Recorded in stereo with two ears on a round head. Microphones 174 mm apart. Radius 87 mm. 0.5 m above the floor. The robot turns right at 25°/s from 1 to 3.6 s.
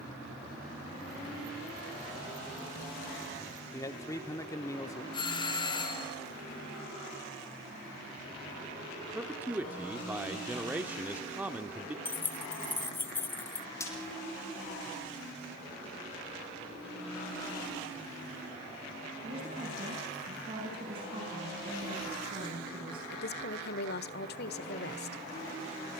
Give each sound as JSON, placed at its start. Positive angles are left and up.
{"t": 3.7, "sound": "a man speaking", "side_deg": 15, "distance_m": 0.7}
{"t": 5.1, "sound": "a doorbell", "side_deg": 25, "distance_m": 2.5}
{"t": 9.0, "sound": "a man speaking", "side_deg": -10, "distance_m": 1.3}
{"t": 12.1, "sound": "keys jangling", "side_deg": 10, "distance_m": 0.7}
{"t": 13.8, "sound": "frying", "side_deg": 15, "distance_m": 5.5}
{"t": 19.2, "sound": "a woman speaking", "side_deg": -30, "distance_m": 5.5}
{"t": 23.1, "sound": "a woman speaking", "side_deg": 55, "distance_m": 1.7}